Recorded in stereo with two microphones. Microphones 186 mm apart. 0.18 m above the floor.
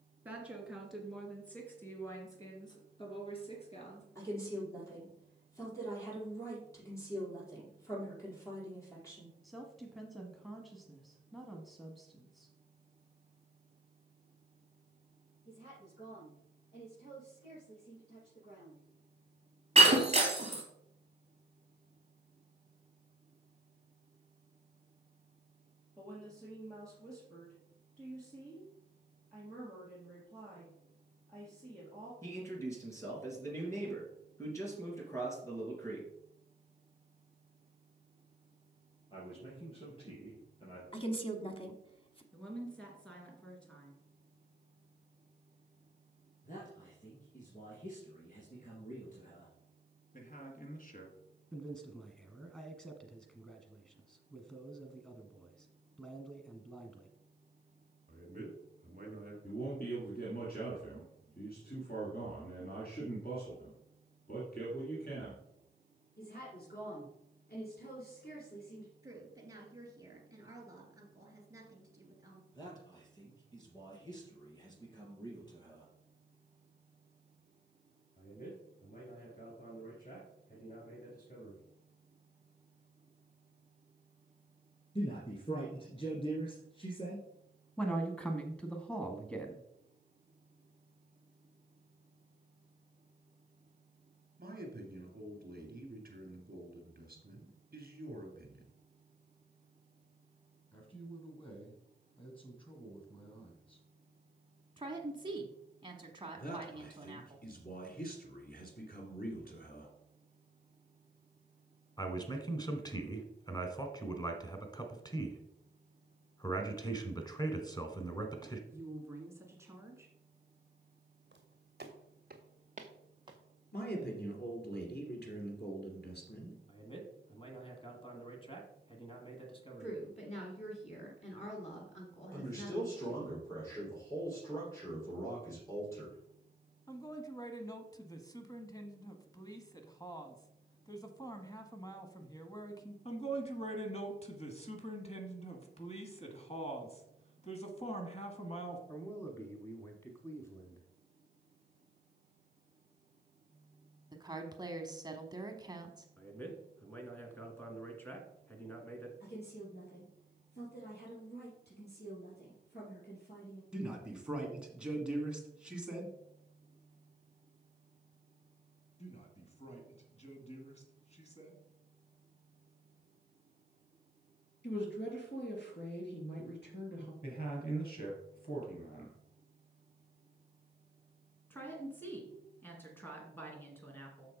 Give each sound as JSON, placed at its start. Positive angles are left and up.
{"t": 0.2, "sound": "a woman speaking", "side_deg": -10, "distance_m": 3.0}
{"t": 4.2, "sound": "a woman speaking", "side_deg": 15, "distance_m": 4.5}
{"t": 9.4, "sound": "a woman speaking", "side_deg": 0, "distance_m": 1.0}
{"t": 15.4, "sound": "a woman speaking", "side_deg": 65, "distance_m": 5.5}
{"t": 19.8, "sound": "breaking glass", "side_deg": -30, "distance_m": 2.5}
{"t": 26.0, "sound": "a woman speaking", "side_deg": 5, "distance_m": 3.0}
{"t": 32.2, "sound": "a man speaking", "side_deg": 15, "distance_m": 3.5}
{"t": 39.1, "sound": "a man speaking", "side_deg": 30, "distance_m": 4.5}
{"t": 40.9, "sound": "a woman speaking", "side_deg": 30, "distance_m": 1.2}
{"t": 42.3, "sound": "a woman speaking", "side_deg": 5, "distance_m": 2.5}
{"t": 46.4, "sound": "a man speaking", "side_deg": 45, "distance_m": 2.5}
{"t": 50.1, "sound": "a man speaking", "side_deg": 45, "distance_m": 1.9}
{"t": 51.5, "sound": "a man speaking", "side_deg": 5, "distance_m": 1.3}
{"t": 58.1, "sound": "a man speaking", "side_deg": -40, "distance_m": 2.5}
{"t": 59.4, "sound": "a man speaking", "side_deg": 50, "distance_m": 2.5}
{"t": 66.2, "sound": "a woman speaking", "side_deg": 55, "distance_m": 2.5}
{"t": 69.0, "sound": "a woman speaking", "side_deg": -15, "distance_m": 3.0}
{"t": 72.5, "sound": "a man speaking", "side_deg": 20, "distance_m": 3.5}
{"t": 78.2, "sound": "a man speaking", "side_deg": 50, "distance_m": 3.0}
{"t": 85.0, "sound": "a man speaking", "side_deg": 35, "distance_m": 2.0}
{"t": 87.8, "sound": "a man speaking", "side_deg": 5, "distance_m": 1.1}
{"t": 94.4, "sound": "a man speaking", "side_deg": -50, "distance_m": 2.0}
{"t": 100.7, "sound": "a man speaking", "side_deg": 25, "distance_m": 2.0}
{"t": 104.8, "sound": "a woman speaking", "side_deg": -25, "distance_m": 1.1}
{"t": 106.4, "sound": "a man speaking", "side_deg": 50, "distance_m": 1.9}
{"t": 112.0, "sound": "a man speaking", "side_deg": 20, "distance_m": 1.3}
{"t": 118.7, "sound": "a woman speaking", "side_deg": -15, "distance_m": 1.6}
{"t": 121.3, "sound": "footsteps", "side_deg": -70, "distance_m": 2.0}
{"t": 123.7, "sound": "a man speaking", "side_deg": 60, "distance_m": 2.5}
{"t": 126.7, "sound": "a man speaking", "side_deg": 30, "distance_m": 1.7}
{"t": 129.8, "sound": "a woman speaking", "side_deg": 35, "distance_m": 1.6}
{"t": 132.3, "sound": "a man speaking", "side_deg": 15, "distance_m": 5.0}
{"t": 136.9, "sound": "a man speaking", "side_deg": 20, "distance_m": 1.1}
{"t": 143.1, "sound": "a man speaking", "side_deg": 35, "distance_m": 1.6}
{"t": 148.9, "sound": "a man speaking", "side_deg": 15, "distance_m": 1.0}
{"t": 154.1, "sound": "a woman speaking", "side_deg": -20, "distance_m": 1.0}
{"t": 156.2, "sound": "a man speaking", "side_deg": 10, "distance_m": 1.9}
{"t": 159.2, "sound": "a woman speaking", "side_deg": 60, "distance_m": 3.5}
{"t": 163.7, "sound": "a man speaking", "side_deg": -5, "distance_m": 2.0}
{"t": 169.0, "sound": "a man speaking", "side_deg": 35, "distance_m": 2.0}
{"t": 174.6, "sound": "a woman speaking", "side_deg": 65, "distance_m": 3.0}
{"t": 177.2, "sound": "a man speaking", "side_deg": 50, "distance_m": 3.5}
{"t": 181.5, "sound": "a woman speaking", "side_deg": 10, "distance_m": 2.5}